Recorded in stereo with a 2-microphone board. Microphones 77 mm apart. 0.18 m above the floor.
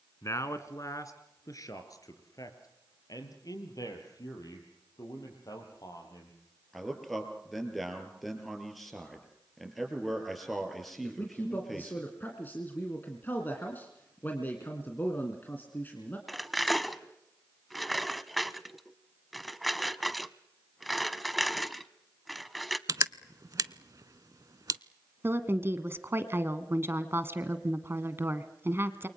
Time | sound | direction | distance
0.2 | a man speaking | 45° left (ahead or behind) | 2 m
6.7 | a man speaking | centre (ahead or behind) | 4.5 m
11.0 | a man speaking | 25° left (ahead or behind) | 2.5 m
16.3 | cutlery clinking | centre (ahead or behind) | 0.7 m
22.9 | crushing | 55° right (ahead or behind) | 0.5 m
25.2 | a woman speaking | 35° right (ahead or behind) | 1.4 m